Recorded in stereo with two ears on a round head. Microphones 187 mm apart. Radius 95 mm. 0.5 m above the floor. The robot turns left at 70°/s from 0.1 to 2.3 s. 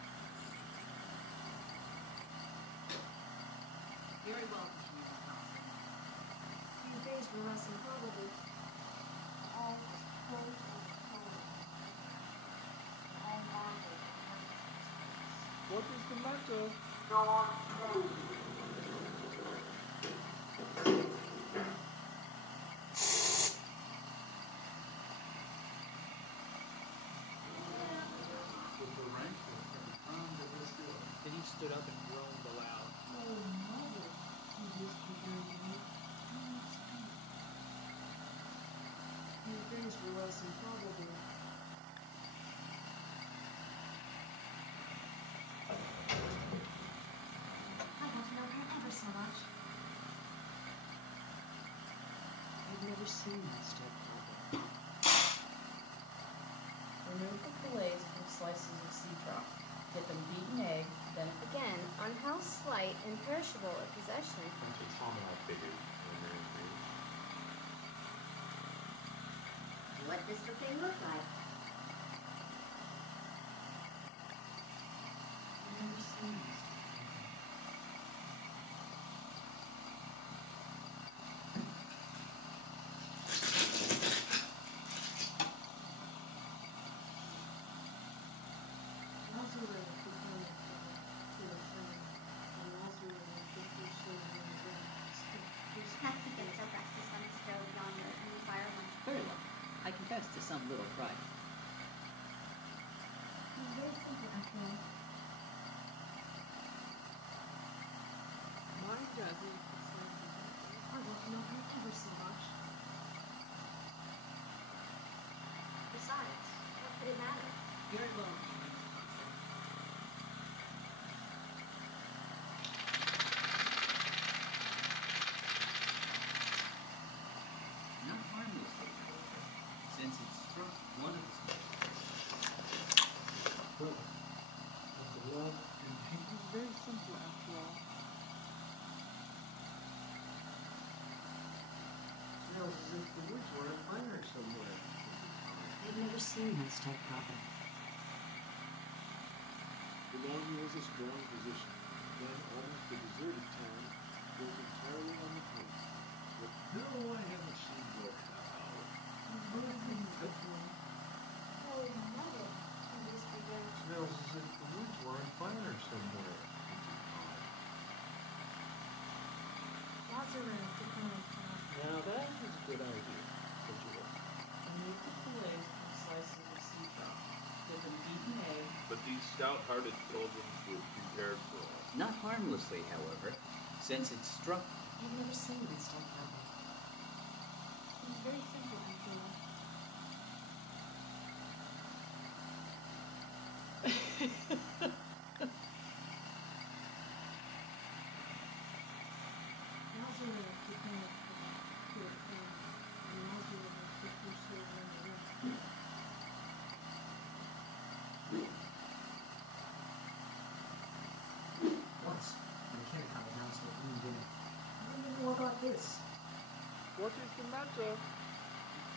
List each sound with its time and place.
2.9 s a microwave: 75° left (ahead or behind), 3 m
4.2 s a woman speaking: 80° left, 4.5 m
6.8 s a woman speaking: 50° left (ahead or behind), 6 m
9.4 s a woman speaking: 35° left (ahead or behind), 3 m
15.7 s a woman speaking: 25° left (ahead or behind), 0.8 m
17.1 s a sliding door: 10° left (ahead or behind), 0.7 m
22.9 s a hiss: 20° left (ahead or behind), 2 m
27.4 s a sneeze: 75° left (ahead or behind), 4.5 m
28.8 s a man speaking: 70° left (ahead or behind), 4 m
31.2 s a man speaking: 25° left (ahead or behind), 1.0 m
33.0 s a woman speaking: 40° left (ahead or behind), 3.5 m
39.4 s a woman speaking: 75° left (ahead or behind), 6 m
45.7 s a sliding door: 85° left, 0.7 m
48.0 s a woman speaking: 75° left (ahead or behind), 3 m
52.6 s a woman speaking: 50° left (ahead or behind), 1.5 m
54.5 s a crack: 30° left (ahead or behind), 0.6 m
57.0 s a woman speaking: 15° left (ahead or behind), 1.8 m
61.4 s a woman speaking: 10° left (ahead or behind), 1.5 m
64.6 s a man speaking: 60° left (ahead or behind), 2 m
70.0 s a woman speaking: 55° left (ahead or behind), 4.5 m
75.6 s a woman speaking: 30° right (ahead or behind), 1.6 m
81.5 s tape being pulled: 50° left (ahead or behind), 5.5 m
85.4 s a thud: 45° left (ahead or behind), 1.6 m
89.3 s a woman speaking: 70° left (ahead or behind), 7 m
96.0 s a woman speaking: 55° left (ahead or behind), 3.5 m
99.1 s a man speaking: 10° right (ahead or behind), 1.0 m
103.5 s a woman speaking: 75° left (ahead or behind), 6.5 m
108.7 s a woman speaking: 45° left (ahead or behind), 0.9 m
110.9 s a woman speaking: 75° left (ahead or behind), 5.5 m
115.9 s a woman speaking: 80° left, 4.5 m
117.9 s a woman speaking: 50° left (ahead or behind), 7 m
122.6 s a rattle: centre (ahead or behind), 1.6 m
128.0 s a man speaking: 65° left (ahead or behind), 4 m
131.5 s chewing: 75° left (ahead or behind), 0.8 m
133.8 s a man speaking: 70° left (ahead or behind), 7 m
136.3 s a woman speaking: centre (ahead or behind), 0.7 m
142.4 s a man speaking: 75° left (ahead or behind), 5 m
145.8 s a woman speaking: 5° left (ahead or behind), 1.5 m
150.1 s a man speaking: 25° right (ahead or behind), 1.0 m
156.6 s a man speaking: 75° left (ahead or behind), 6.5 m
159.3 s a woman speaking: 75° left (ahead or behind), 4.5 m
161.6 s a woman speaking: 40° left (ahead or behind), 3 m
163.8 s a man speaking: 5° left (ahead or behind), 1.8 m
170.1 s a woman speaking: 10° right (ahead or behind), 1.5 m
171.7 s a woman speaking: 35° left (ahead or behind), 1.8 m
174.6 s a woman speaking: 65° left (ahead or behind), 5 m
178.9 s a man speaking: 10° left (ahead or behind), 1.3 m
181.9 s a man speaking: 5° right (ahead or behind), 1.1 m
185.0 s a woman speaking: 45° left (ahead or behind), 2.5 m
188.0 s a woman speaking: 55° left (ahead or behind), 2 m
193.8 s a giggle: 35° left (ahead or behind), 0.9 m
199.9 s a woman speaking: 60° left (ahead or behind), 7.5 m
205.4 s a whoosh: 60° left (ahead or behind), 4.5 m
212.0 s a man speaking: 75° left (ahead or behind), 6.5 m
217.0 s a woman speaking: 5° left (ahead or behind), 0.7 m